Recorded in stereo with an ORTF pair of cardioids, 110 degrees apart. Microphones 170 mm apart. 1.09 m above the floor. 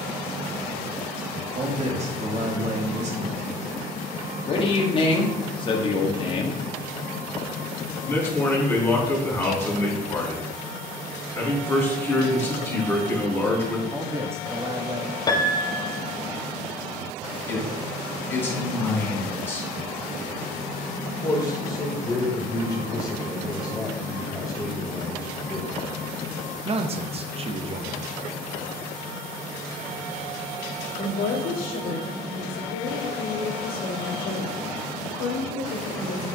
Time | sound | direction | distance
1.6 | a man speaking | 45° right | 3 m
4.5 | a man speaking | 30° left | 1.7 m
8.0 | a man speaking | 10° left | 3.5 m
13.9 | a man speaking | 15° right | 1.7 m
15.3 | a piano | 25° left | 1.0 m
17.5 | a man speaking | 10° left | 3.5 m
21.2 | a man speaking | 20° left | 3 m
26.6 | a man speaking | 40° right | 1.1 m
31.0 | a woman speaking | 60° left | 2.5 m